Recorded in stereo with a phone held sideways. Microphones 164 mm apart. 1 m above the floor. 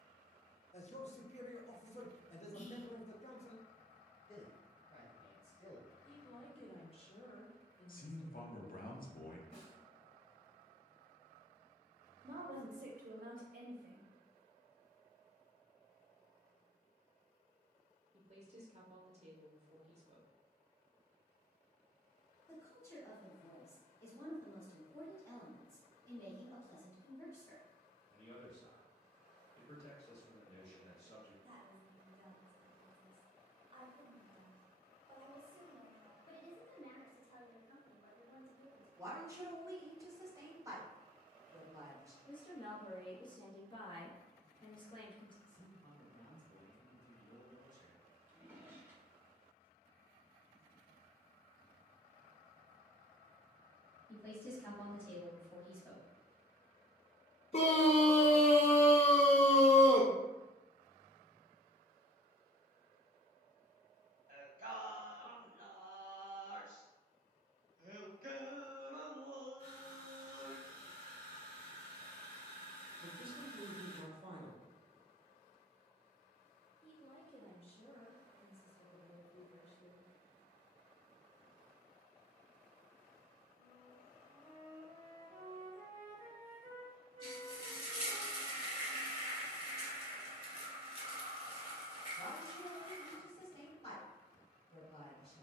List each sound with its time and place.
0.7 s a man speaking: 40° left (ahead or behind), 0.5 m
2.5 s whispering: 45° left (ahead or behind), 0.5 m
4.3 s a man speaking: 40° left (ahead or behind), 1.5 m
6.0 s a woman speaking: 35° left (ahead or behind), 0.8 m
7.9 s a man speaking: 55° left (ahead or behind), 0.6 m
9.5 s a snare drum: 40° left (ahead or behind), 1.0 m
12.2 s a woman speaking: 50° right (ahead or behind), 0.6 m
18.1 s a woman speaking: 40° right (ahead or behind), 0.6 m
22.5 s a woman speaking: 15° left (ahead or behind), 1.1 m
28.1 s a man speaking: 40° left (ahead or behind), 1.5 m
31.4 s a woman speaking: 30° right (ahead or behind), 0.8 m
36.3 s a woman speaking: 55° left (ahead or behind), 1.4 m
39.0 s a woman speaking: 20° right (ahead or behind), 0.8 m
42.3 s a woman speaking: 30° left (ahead or behind), 0.8 m
45.5 s a man speaking: 50° left (ahead or behind), 1.1 m
48.3 s a drawer: 15° right (ahead or behind), 0.5 m
54.1 s a woman speaking: 15° left (ahead or behind), 1.3 m
57.5 s a scream: 40° left (ahead or behind), 0.5 m
64.3 s singing: 50° right (ahead or behind), 0.7 m
69.6 s crushing: 45° left (ahead or behind), 1.5 m
73.0 s a man speaking: 30° right (ahead or behind), 0.7 m
76.8 s a woman speaking: 35° left (ahead or behind), 0.6 m
83.6 s a flute: 40° right (ahead or behind), 0.9 m
87.2 s frying: 30° right (ahead or behind), 1.2 m
92.2 s a woman speaking: 35° left (ahead or behind), 1.5 m